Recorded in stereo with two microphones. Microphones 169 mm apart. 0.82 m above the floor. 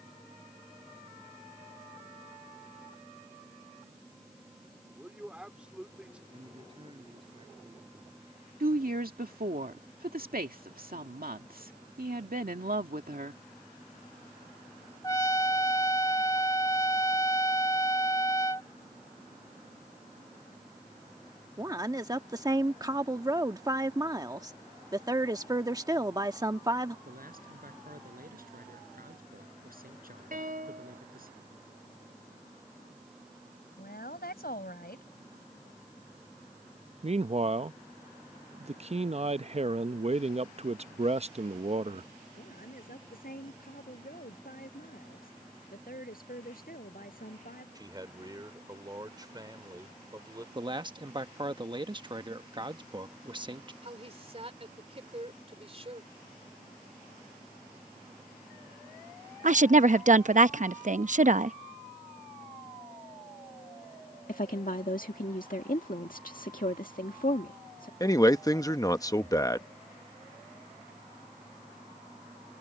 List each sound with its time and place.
5.0 s a man speaking: 5° right (ahead or behind)
6.3 s a man speaking: 35° right (ahead or behind)
8.6 s a woman speaking: 65° right (ahead or behind)
15.0 s a trumpet: 20° left (ahead or behind)
21.6 s a woman speaking: 25° right (ahead or behind)
27.1 s a man speaking: 65° right (ahead or behind)
30.3 s a piano: 60° right (ahead or behind)
33.8 s a woman speaking: 75° left (ahead or behind)
37.0 s a man speaking: 40° right (ahead or behind)
42.4 s a woman speaking: 65° left (ahead or behind)
47.8 s a man speaking: 25° right (ahead or behind)
50.5 s a man speaking: 30° right (ahead or behind)
53.8 s a woman speaking: 40° right (ahead or behind)
59.4 s a woman speaking: 50° right (ahead or behind)
64.3 s a woman speaking: 60° left (ahead or behind)
68.0 s a man speaking: 20° left (ahead or behind)